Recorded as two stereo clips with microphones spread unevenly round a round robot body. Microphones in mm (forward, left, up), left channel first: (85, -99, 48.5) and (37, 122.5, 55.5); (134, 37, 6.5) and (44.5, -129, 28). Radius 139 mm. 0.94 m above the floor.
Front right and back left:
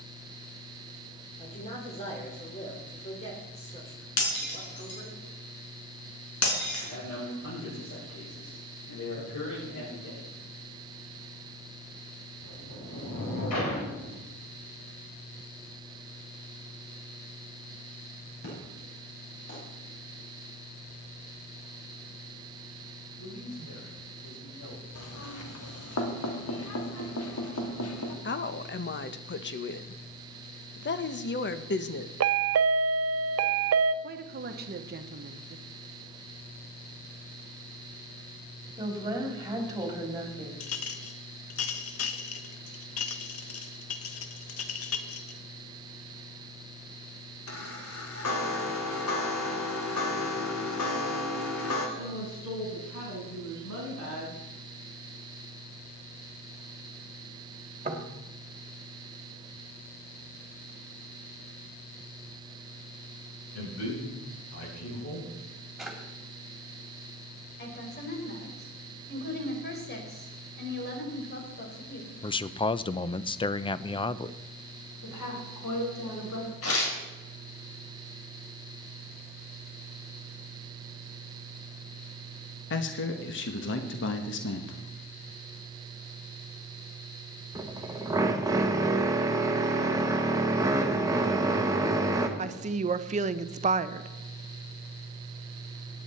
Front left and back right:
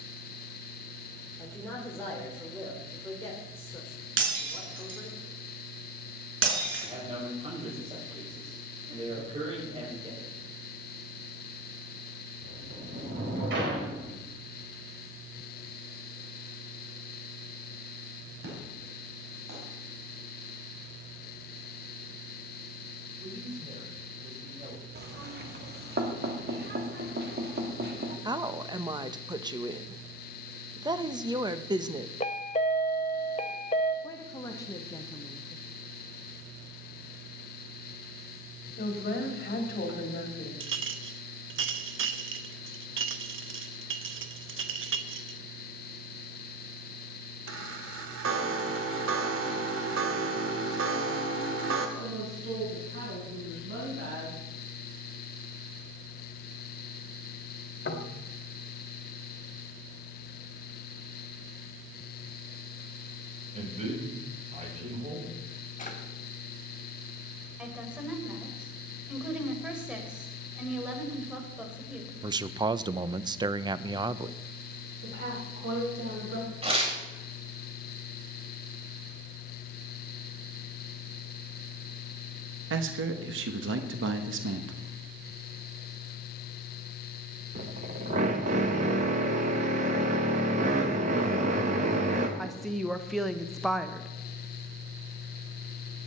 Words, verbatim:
I do not desire to live and to forget such what over me. I have known hundreds of such cases, and they are occurring every day. How am I to put you in? That is your business. Quite a collection of gentlemen. Evelyn had told her nothing. Someone stole the paddle from his money bag. And then I came home. I've done some mathematics, including my first six and the eleventh and twelfth books of Euclid. Mercer paused a moment, staring at me oddly. The path coiled down abruptly. Ask her if she would like to buy this mantle. I see you are feeling inspired.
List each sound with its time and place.
1.4 s a man speaking: 15° right, 3.5 m
4.2 s breaking glass: 105° right, 5.5 m
6.8 s a man speaking: 55° right, 6.5 m
12.4 s a sliding door: 95° right, 4.5 m
18.4 s an explosion: 130° right, 6 m
23.2 s a man speaking: 70° right, 5 m
24.9 s knocking: 85° right, 2 m
28.2 s a woman speaking: 50° right, 1.0 m
32.2 s a chime: 125° left, 0.5 m
34.0 s a woman speaking: 120° left, 1.1 m
38.8 s a woman speaking: 30° left, 3.5 m
40.6 s a clink: 105° right, 1.0 m
47.5 s a chime: 115° right, 1.7 m
52.0 s a woman speaking: 100° right, 8 m
57.9 s knocking: 45° left, 2.0 m
63.5 s a man speaking: 65° right, 6.5 m
65.8 s a drawer: 15° left, 3.5 m
67.6 s a woman speaking: 35° right, 4 m
72.2 s a man speaking: 70° right, 0.5 m
75.0 s a woman speaking: 100° right, 5.5 m
76.6 s tearing paper: 60° right, 4.5 m
82.7 s a man speaking: 110° right, 1.1 m
87.5 s a drill: straight behind, 0.8 m
92.4 s a woman speaking: 140° left, 0.6 m